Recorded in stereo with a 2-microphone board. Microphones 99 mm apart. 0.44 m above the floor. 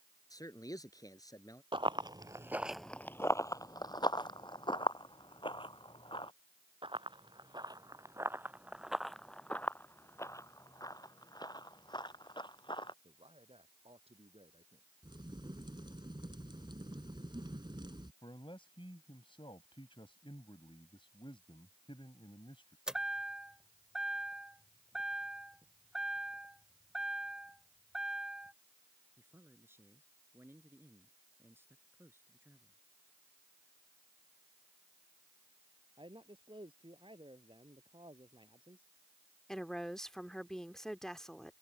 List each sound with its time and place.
0.3 s a man speaking: 40° left (ahead or behind)
1.7 s running footsteps: 60° right (ahead or behind); by 6.3 s 60° left (ahead or behind)
6.8 s running footsteps: 60° right (ahead or behind); by 12.9 s 55° left (ahead or behind)
13.0 s a man speaking: 85° right
15.0 s a crack: 50° right (ahead or behind)
18.2 s a man speaking: 60° left (ahead or behind)
22.9 s a chime: 10° right (ahead or behind)
29.2 s a man speaking: 25° right (ahead or behind)
36.0 s a man speaking: 60° right (ahead or behind)
39.5 s a woman speaking: 5° left (ahead or behind)